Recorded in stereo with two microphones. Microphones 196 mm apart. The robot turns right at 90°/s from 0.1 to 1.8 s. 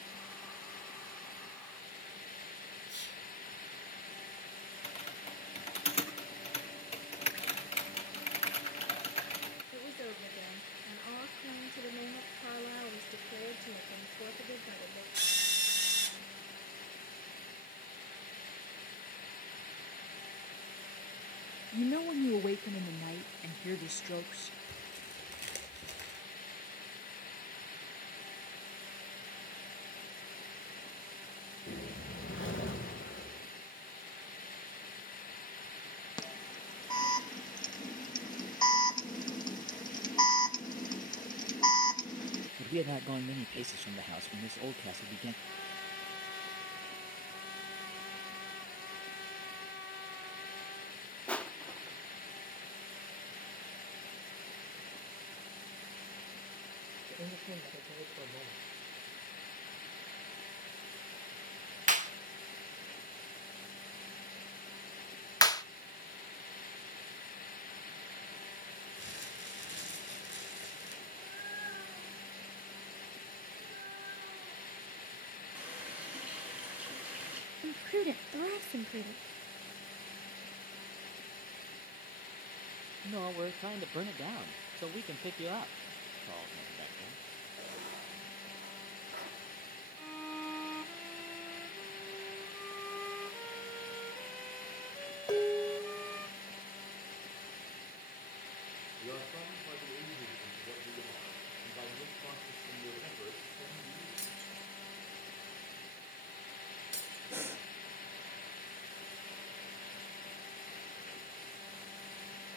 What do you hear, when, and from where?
2.9 s whispering: 65° left (ahead or behind), 4.5 m
4.8 s typing on a keyboard: 35° left (ahead or behind), 2.5 m
9.7 s a woman speaking: 85° left, 2.5 m
15.1 s a drill: 60° right (ahead or behind), 3 m
21.7 s a woman speaking: 60° left (ahead or behind), 0.5 m
24.7 s tearing paper: 65° left (ahead or behind), 5 m
31.7 s a whoosh: 80° left, 1.6 m
36.2 s an alarm: 20° left (ahead or behind), 1.0 m
42.6 s a man speaking: 35° right (ahead or behind), 0.5 m
45.4 s a trumpet: 60° left (ahead or behind), 2 m
51.3 s crushing: 5° left (ahead or behind), 0.6 m
57.1 s a man speaking: 30° right (ahead or behind), 1.6 m
61.9 s a clap: 40° right (ahead or behind), 1.4 m
65.4 s a clap: 20° left (ahead or behind), 0.9 m
69.0 s crumpling: 75° left (ahead or behind), 5.5 m
71.0 s a cat meowing: 50° right (ahead or behind), 6 m
75.5 s a running tap: 5° right (ahead or behind), 10 m
77.6 s a woman speaking: 60° right (ahead or behind), 0.6 m
83.0 s a man speaking: 30° right (ahead or behind), 0.6 m
87.6 s writing: 65° right (ahead or behind), 5 m
90.0 s a violin: 10° left (ahead or behind), 2.5 m
95.3 s dishes clattering: 20° left (ahead or behind), 4 m
99.0 s a man speaking: 20° left (ahead or behind), 5.5 m
104.2 s breaking glass: 70° right (ahead or behind), 4.5 m
107.3 s breathing: 10° right (ahead or behind), 2 m